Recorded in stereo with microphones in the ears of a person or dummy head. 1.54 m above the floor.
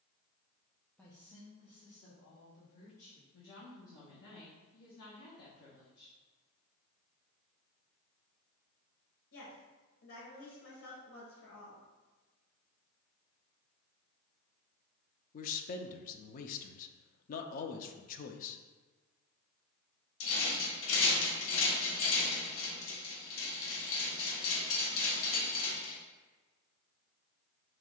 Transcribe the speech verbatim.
By synthesis of all the When virtues. John comes home at night, he has not had that privilege. Yes, and I release myself once for all. We're spenders and wasters, not always from choice.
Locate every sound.
1.0 s a woman speaking: 5° left (ahead or behind), 0.6 m; by 3.2 s 80° left, 3 m
3.3 s a woman speaking: 65° left (ahead or behind), 1.0 m
9.3 s a woman speaking: 80° left, 1.5 m
15.3 s a man speaking: 45° left (ahead or behind), 0.6 m
20.2 s a rattle: 75° left (ahead or behind), 1.1 m